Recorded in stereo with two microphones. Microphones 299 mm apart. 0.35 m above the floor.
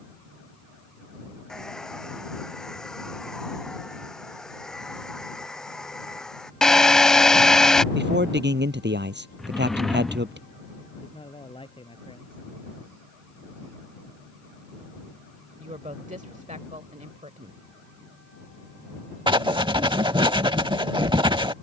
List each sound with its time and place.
1.5 s a hair dryer: centre (ahead or behind)
6.6 s a drill: centre (ahead or behind)
7.9 s a man speaking: 35° right (ahead or behind)
9.4 s a drawer: centre (ahead or behind)
11.0 s a man speaking: 20° left (ahead or behind)
15.6 s a woman speaking: 25° right (ahead or behind)
19.3 s writing: 15° right (ahead or behind)